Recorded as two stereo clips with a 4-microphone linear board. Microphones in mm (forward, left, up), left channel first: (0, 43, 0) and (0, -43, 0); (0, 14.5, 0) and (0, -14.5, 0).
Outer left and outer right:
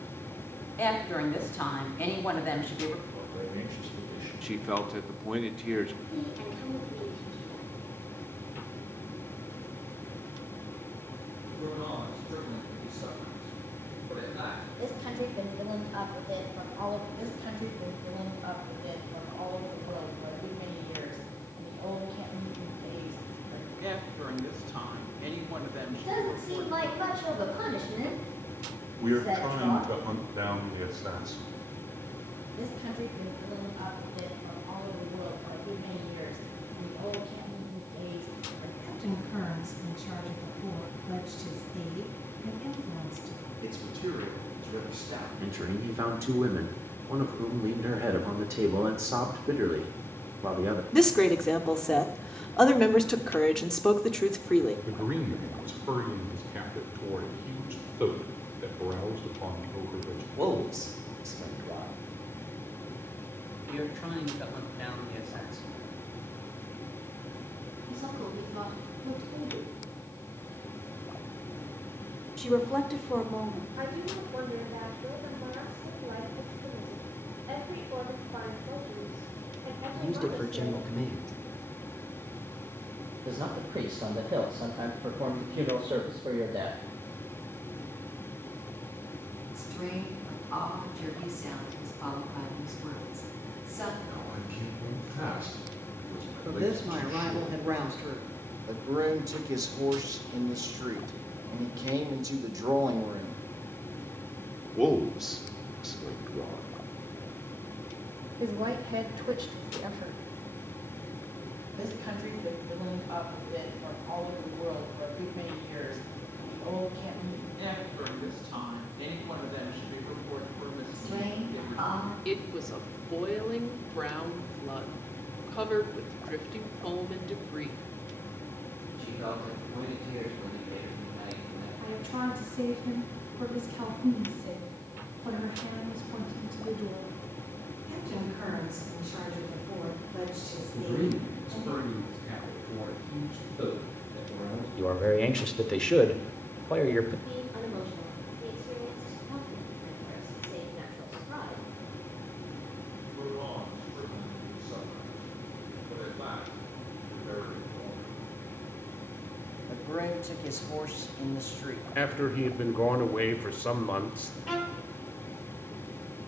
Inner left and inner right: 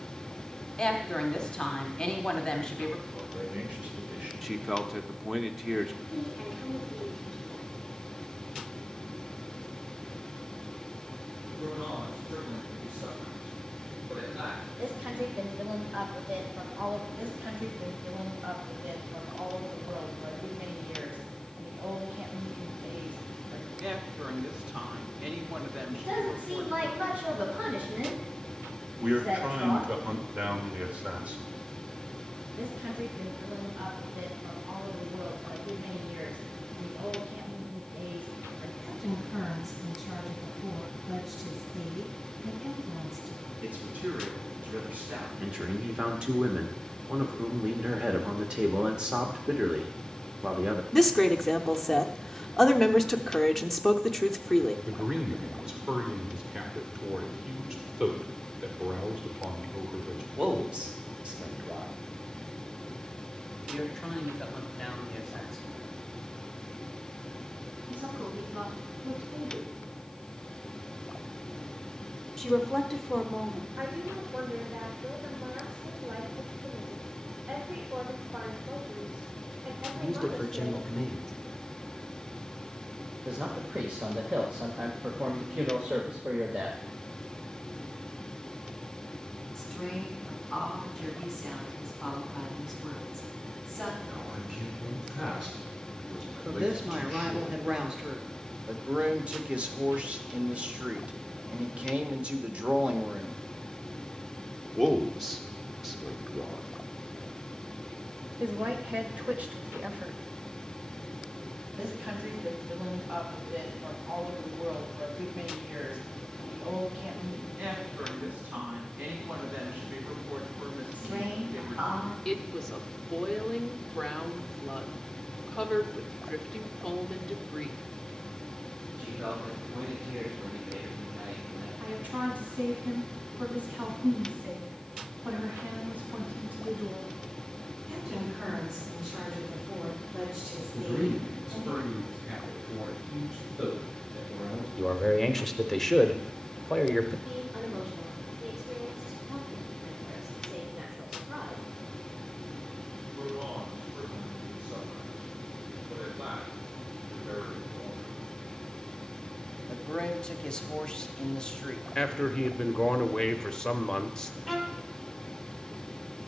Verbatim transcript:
If, during this time, any one of them should be required. She felt at the pointed tears. This country's been filling up with it from all of this country's been filling up with it from all over the world for many, many years. And we only can't meet these days. If, during this time, any one of them should be reported. Doesn't seem like much of a punishment. We are trying to hunt down the assassin. This country's been filling up with it from all over the world for a good many years. And we all can't meet these days. Captain Kearns, in charge of the fort, pledged his aid and influence to them. Its material is rather stout. Entering, he found two women, one of whom leaned her head upon the table and sobbed bitterly, while the other... This great example set, other members took courage and spoke the truth freely. The green man was hurrying his captive toward a huge thoat that browsed upon the over-rich wolves, said Rob. We are trying to hunt down the assassin. She reflected for a moment. I do not wonder that though the marks of life is limited, every organ finds focus, and every used it for general command. Does not the priest on the hill sometimes perform the funeral service for your death? A strain of odd, jerky sound was followed by these words. Suddenly, now I can't run fast. For this, my rival had roused her. The groom took his horse in the street, and he came into the drawing room. Wolves, exclaimed Ron. His white head twitched with the effort. This country's been filling up with it from all over the world for a good many years. The old can't meet. If during this time, any one of them should be reported for misdemeanor. It was a boiling brown flood, covered with drifting foam and debris. She felt like pointed tears when he made her companion. I have tried to save him for Miss Calhoun's sake, but her hand was pointing to the door. Captain Kearns, in charge of the fort, pledged his aid. You are very anxious that they should fire your... Being unemotional, he experienced confidence at first, save natural surprise. Rode on, stricken with suffering, but at last he buried the water. The groom took his horse in the street. After he had been gone away for some months,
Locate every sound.
0.8 s a woman speaking: 25° left (ahead or behind), 1.1 m
3.1 s a man speaking: 50° right (ahead or behind), 2 m
4.4 s a man speaking: 5° right (ahead or behind), 0.7 m
6.1 s a woman speaking: centre (ahead or behind), 3 m
11.5 s a man speaking: 30° right (ahead or behind), 6 m
14.8 s a woman speaking: 50° right (ahead or behind), 2.5 m
17.2 s a woman speaking: 65° right (ahead or behind), 2.5 m
23.8 s a woman speaking: 30° right (ahead or behind), 1.3 m
25.9 s a woman speaking: 50° right (ahead or behind), 4 m
29.0 s a man speaking: 45° right (ahead or behind), 1.5 m
32.6 s a woman speaking: 80° right, 4.5 m
38.8 s a woman speaking: centre (ahead or behind), 2 m
43.6 s a man speaking: 70° right (ahead or behind), 5 m
45.4 s a man speaking: 35° right (ahead or behind), 0.9 m
50.9 s a woman speaking: 5° left (ahead or behind), 0.7 m
54.9 s a man speaking: 25° right (ahead or behind), 1.9 m
60.4 s a man speaking: 35° right (ahead or behind), 1.8 m
63.7 s a man speaking: centre (ahead or behind), 2.5 m
67.9 s a woman speaking: 65° right (ahead or behind), 4.5 m
72.4 s a woman speaking: 5° left (ahead or behind), 1.1 m
73.8 s a woman speaking: 55° right (ahead or behind), 1.3 m
79.9 s a man speaking: 5° left (ahead or behind), 1.1 m
83.2 s a man speaking: 55° right (ahead or behind), 1.4 m
89.5 s a woman speaking: 5° right (ahead or behind), 5.5 m
94.0 s a man speaking: 25° right (ahead or behind), 4.5 m
96.5 s a man speaking: 30° right (ahead or behind), 0.9 m
98.7 s a man speaking: 40° right (ahead or behind), 1.0 m
104.8 s a man speaking: 5° right (ahead or behind), 1.0 m
108.4 s a woman speaking: 55° right (ahead or behind), 1.4 m
111.8 s a woman speaking: 40° right (ahead or behind), 3 m
117.6 s a woman speaking: 75° right (ahead or behind), 3.5 m
120.9 s a woman speaking: 65° right (ahead or behind), 3 m
122.2 s a woman speaking: 5° left (ahead or behind), 0.9 m
129.0 s a man speaking: 40° right (ahead or behind), 5 m
131.8 s a woman speaking: 75° right (ahead or behind), 3.5 m
137.9 s a woman speaking: 20° right (ahead or behind), 6 m
140.7 s a man speaking: 20° right (ahead or behind), 5.5 m
144.8 s a man speaking: 10° left (ahead or behind), 1.0 m
147.2 s a woman speaking: 25° right (ahead or behind), 1.9 m
153.0 s a man speaking: 45° right (ahead or behind), 2.5 m
159.7 s a man speaking: 30° left (ahead or behind), 0.9 m
161.9 s a man speaking: 20° left (ahead or behind), 0.9 m
164.5 s a violin: centre (ahead or behind), 2 m